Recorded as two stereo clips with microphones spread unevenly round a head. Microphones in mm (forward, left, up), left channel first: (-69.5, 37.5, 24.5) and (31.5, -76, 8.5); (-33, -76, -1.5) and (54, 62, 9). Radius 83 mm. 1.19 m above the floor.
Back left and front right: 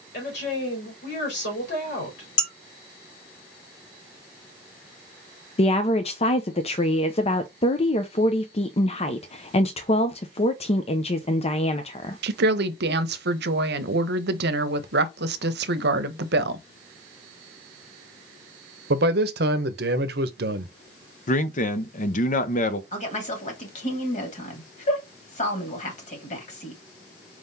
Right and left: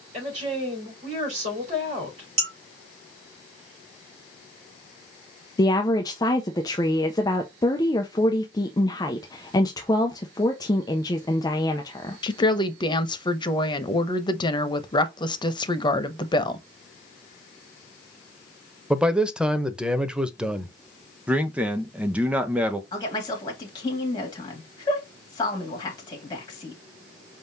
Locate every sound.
0.1 s a woman speaking: 110° left, 3.5 m
2.4 s dishes clattering: 110° left, 3.5 m
5.6 s a woman speaking: 175° left, 0.6 m
12.2 s a woman speaking: 60° right, 0.7 m
18.9 s a man speaking: 25° right, 0.7 m
21.3 s a man speaking: 140° left, 0.7 m
22.9 s a woman speaking: 170° left, 2.5 m